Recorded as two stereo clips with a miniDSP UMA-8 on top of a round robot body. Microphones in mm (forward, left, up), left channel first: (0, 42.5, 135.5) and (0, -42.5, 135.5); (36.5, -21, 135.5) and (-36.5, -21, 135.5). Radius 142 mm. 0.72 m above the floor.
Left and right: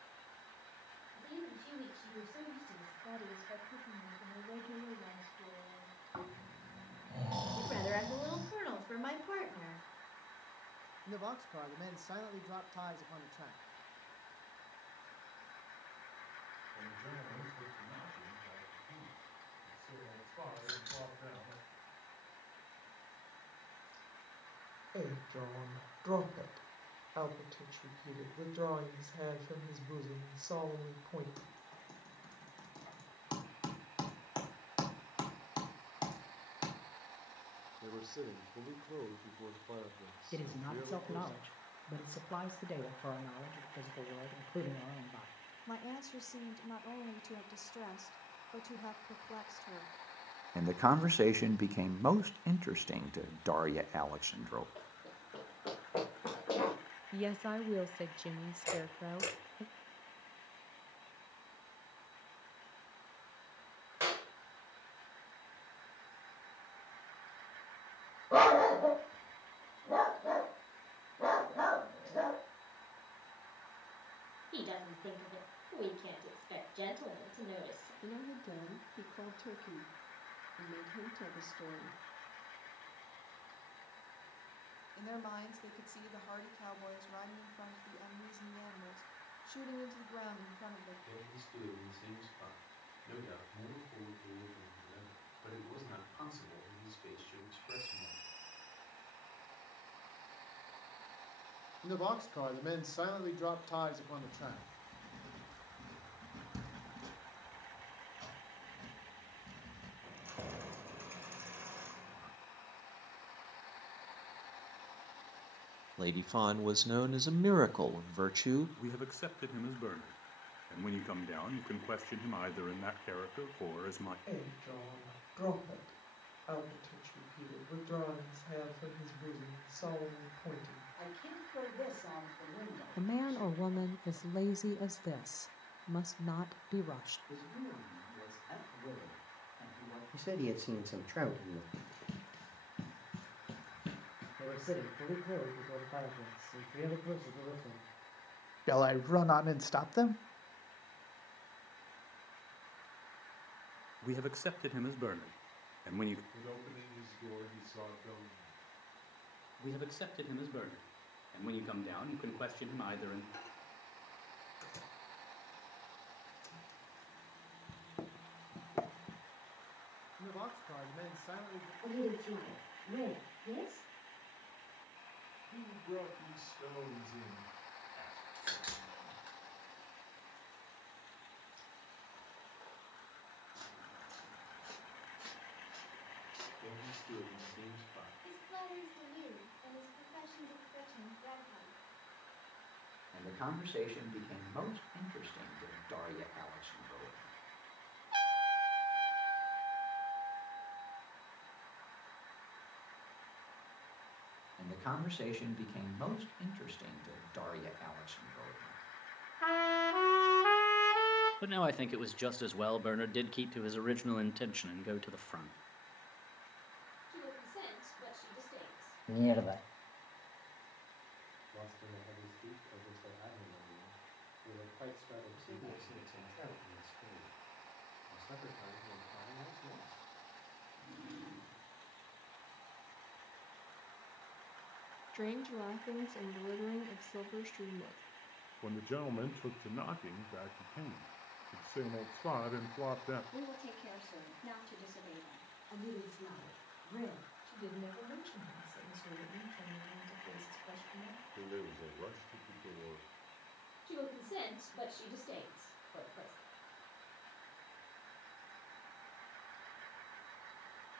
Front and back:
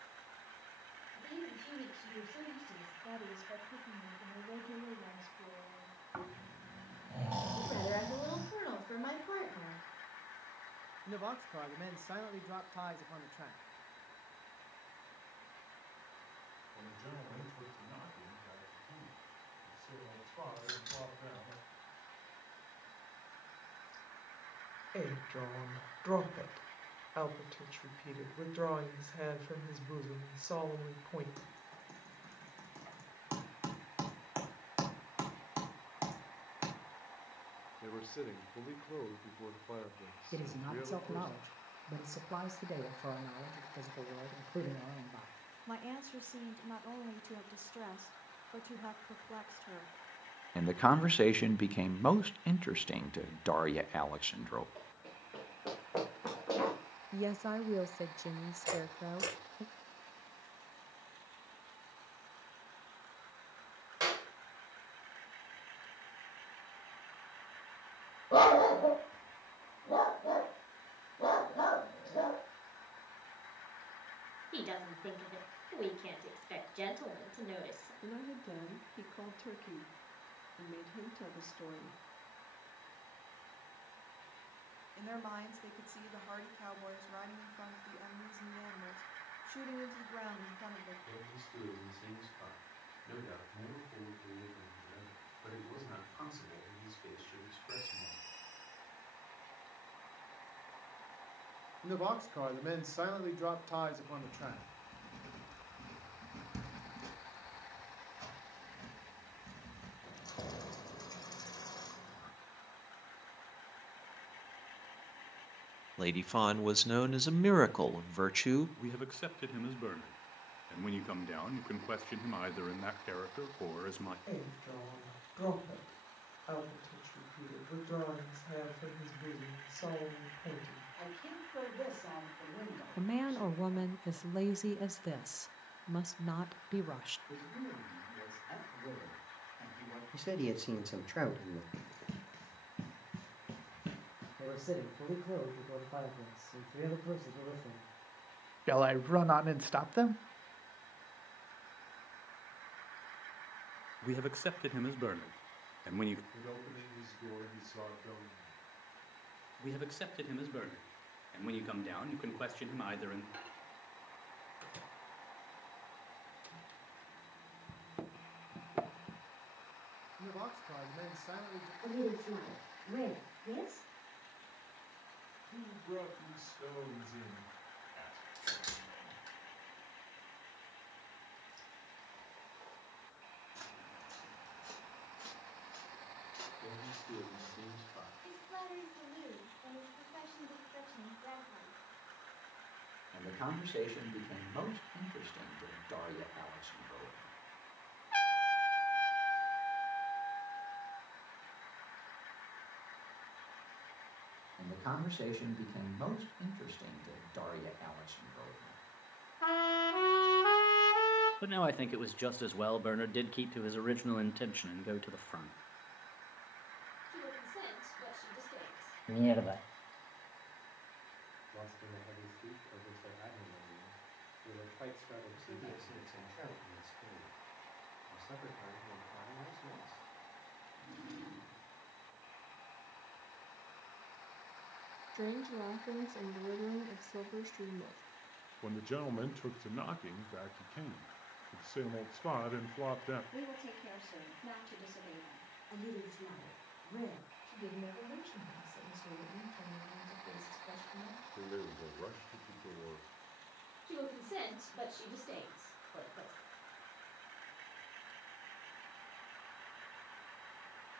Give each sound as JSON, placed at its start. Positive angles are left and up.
{"t": 1.1, "sound": "a woman speaking", "azimuth_deg": -145, "distance_m": 3.0}
{"t": 3.0, "sound": "a woman speaking", "azimuth_deg": -160, "distance_m": 2.5}
{"t": 6.1, "sound": "snoring", "azimuth_deg": -125, "distance_m": 3.5}
{"t": 7.6, "sound": "a woman speaking", "azimuth_deg": 30, "distance_m": 1.5}
{"t": 11.1, "sound": "a man speaking", "azimuth_deg": -125, "distance_m": 0.8}
{"t": 16.7, "sound": "a man speaking", "azimuth_deg": -150, "distance_m": 5.0}
{"t": 20.6, "sound": "a crack", "azimuth_deg": -160, "distance_m": 5.5}
{"t": 24.9, "sound": "a woman speaking", "azimuth_deg": -105, "distance_m": 1.7}
{"t": 31.4, "sound": "typing on a keyboard", "azimuth_deg": 120, "distance_m": 2.0}
{"t": 37.8, "sound": "a man speaking", "azimuth_deg": -70, "distance_m": 0.9}
{"t": 40.3, "sound": "a man speaking", "azimuth_deg": 155, "distance_m": 1.2}
{"t": 45.7, "sound": "a woman speaking", "azimuth_deg": 125, "distance_m": 1.1}
{"t": 50.5, "sound": "a man speaking", "azimuth_deg": -65, "distance_m": 0.6}
{"t": 54.8, "sound": "running footsteps", "azimuth_deg": 95, "distance_m": 5.0}
{"t": 57.1, "sound": "a woman speaking", "azimuth_deg": -160, "distance_m": 0.6}
{"t": 58.6, "sound": "a camera shutter", "azimuth_deg": 150, "distance_m": 4.0}
{"t": 64.0, "sound": "a clap", "azimuth_deg": -150, "distance_m": 3.5}
{"t": 68.3, "sound": "a dog barking", "azimuth_deg": 10, "distance_m": 0.6}
{"t": 74.5, "sound": "a woman speaking", "azimuth_deg": -110, "distance_m": 3.0}
{"t": 78.0, "sound": "a woman speaking", "azimuth_deg": 75, "distance_m": 1.5}
{"t": 85.0, "sound": "a woman speaking", "azimuth_deg": 120, "distance_m": 1.2}
{"t": 91.1, "sound": "a man speaking", "azimuth_deg": 100, "distance_m": 5.0}
{"t": 97.7, "sound": "a ringtone", "azimuth_deg": -165, "distance_m": 3.5}
{"t": 101.8, "sound": "a man speaking", "azimuth_deg": 130, "distance_m": 1.3}
{"t": 104.2, "sound": "writing", "azimuth_deg": -135, "distance_m": 1.4}
{"t": 110.0, "sound": "keys jangling", "azimuth_deg": -25, "distance_m": 0.8}
{"t": 116.0, "sound": "a man speaking", "azimuth_deg": -85, "distance_m": 0.5}
{"t": 118.8, "sound": "a man speaking", "azimuth_deg": 65, "distance_m": 0.8}
{"t": 124.3, "sound": "a woman speaking", "azimuth_deg": 50, "distance_m": 3.0}
{"t": 131.0, "sound": "a woman speaking", "azimuth_deg": 105, "distance_m": 4.5}
{"t": 133.0, "sound": "a woman speaking", "azimuth_deg": 95, "distance_m": 0.6}
{"t": 137.3, "sound": "a man speaking", "azimuth_deg": 70, "distance_m": 5.0}
{"t": 140.1, "sound": "a man speaking", "azimuth_deg": -110, "distance_m": 1.1}
{"t": 141.7, "sound": "running footsteps", "azimuth_deg": 125, "distance_m": 0.7}
{"t": 144.4, "sound": "a man speaking", "azimuth_deg": 160, "distance_m": 1.7}
{"t": 148.7, "sound": "a man speaking", "azimuth_deg": 115, "distance_m": 0.6}
{"t": 154.0, "sound": "a man speaking", "azimuth_deg": -135, "distance_m": 0.6}
{"t": 156.3, "sound": "a man speaking", "azimuth_deg": -145, "distance_m": 4.0}
{"t": 159.6, "sound": "a man speaking", "azimuth_deg": 90, "distance_m": 1.5}
{"t": 163.3, "sound": "a microwave", "azimuth_deg": 125, "distance_m": 0.6}
{"t": 170.2, "sound": "a man speaking", "azimuth_deg": 150, "distance_m": 1.3}
{"t": 171.8, "sound": "a woman speaking", "azimuth_deg": -135, "distance_m": 3.5}
{"t": 175.5, "sound": "a man speaking", "azimuth_deg": 120, "distance_m": 4.0}
{"t": 178.3, "sound": "a crack", "azimuth_deg": -160, "distance_m": 3.5}
{"t": 183.6, "sound": "footsteps", "azimuth_deg": -130, "distance_m": 1.9}
{"t": 186.6, "sound": "a man speaking", "azimuth_deg": 90, "distance_m": 5.5}
{"t": 188.2, "sound": "a woman speaking", "azimuth_deg": 105, "distance_m": 3.5}
{"t": 193.1, "sound": "a man speaking", "azimuth_deg": -160, "distance_m": 2.0}
{"t": 198.1, "sound": "a trumpet", "azimuth_deg": -70, "distance_m": 1.0}
{"t": 204.6, "sound": "a man speaking", "azimuth_deg": 180, "distance_m": 2.5}
{"t": 209.4, "sound": "a trumpet", "azimuth_deg": 35, "distance_m": 1.3}
{"t": 211.4, "sound": "a man speaking", "azimuth_deg": 25, "distance_m": 0.7}
{"t": 217.1, "sound": "a woman speaking", "azimuth_deg": 130, "distance_m": 3.0}
{"t": 219.1, "sound": "a man speaking", "azimuth_deg": 55, "distance_m": 0.5}
{"t": 221.5, "sound": "a man speaking", "azimuth_deg": -130, "distance_m": 2.0}
{"t": 225.3, "sound": "a man speaking", "azimuth_deg": 100, "distance_m": 3.5}
{"t": 230.8, "sound": "a drawer", "azimuth_deg": -160, "distance_m": 5.0}
{"t": 235.1, "sound": "a woman speaking", "azimuth_deg": 175, "distance_m": 0.8}
{"t": 238.6, "sound": "a man speaking", "azimuth_deg": 70, "distance_m": 0.7}
{"t": 243.3, "sound": "a woman speaking", "azimuth_deg": 80, "distance_m": 5.0}
{"t": 245.7, "sound": "a woman speaking", "azimuth_deg": 40, "distance_m": 3.0}
{"t": 247.4, "sound": "a woman speaking", "azimuth_deg": 90, "distance_m": 4.5}
{"t": 251.4, "sound": "a man speaking", "azimuth_deg": -70, "distance_m": 1.2}
{"t": 253.9, "sound": "a woman speaking", "azimuth_deg": 105, "distance_m": 2.0}